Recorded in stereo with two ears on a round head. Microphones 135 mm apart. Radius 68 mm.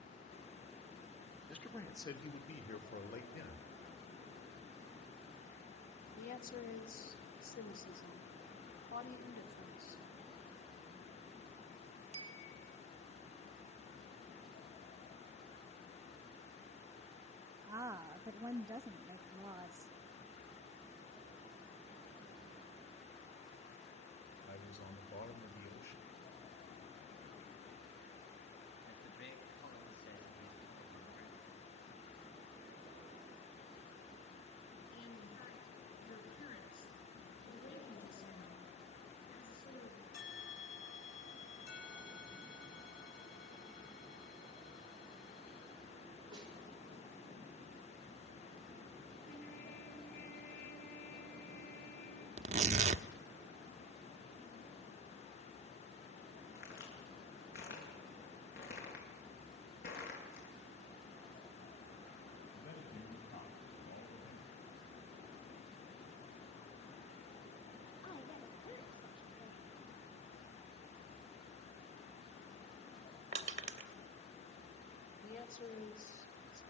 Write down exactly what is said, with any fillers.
Mister Brandt said he would be here for a late dinner. The answer is cynicism. Body indifference. Ah, but one doesn't make laws. I was on the bottom of the ocean. At the big column says in fact, your parents, the way you sound, absolutely. The answer is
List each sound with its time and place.
1.5 s a man speaking: 5° left (ahead or behind), 2.0 m; by 3.7 s 70° left (ahead or behind), 3 m
6.2 s a woman speaking: 55° left (ahead or behind), 2 m
12.1 s a bell: 45° right (ahead or behind), 5 m
17.6 s a woman speaking: 20° right (ahead or behind), 0.5 m
24.4 s a man speaking: 65° left (ahead or behind), 2.5 m
28.9 s a man speaking: 75° left (ahead or behind), 4.5 m
34.9 s a woman speaking: 55° left (ahead or behind), 8.5 m
40.1 s a bell: 75° left (ahead or behind), 4 m
46.3 s a snare drum: 25° right (ahead or behind), 6.5 m
49.3 s a trumpet: 55° left (ahead or behind), 5 m
52.4 s tearing paper: 45° right (ahead or behind), 0.8 m
56.5 s a crack: 65° left (ahead or behind), 8.5 m
62.5 s a man speaking: 55° left (ahead or behind), 3.5 m
68.0 s a woman speaking: 30° left (ahead or behind), 2 m
73.3 s crushing: 45° right (ahead or behind), 2 m
75.2 s a woman speaking: 50° left (ahead or behind), 3.5 m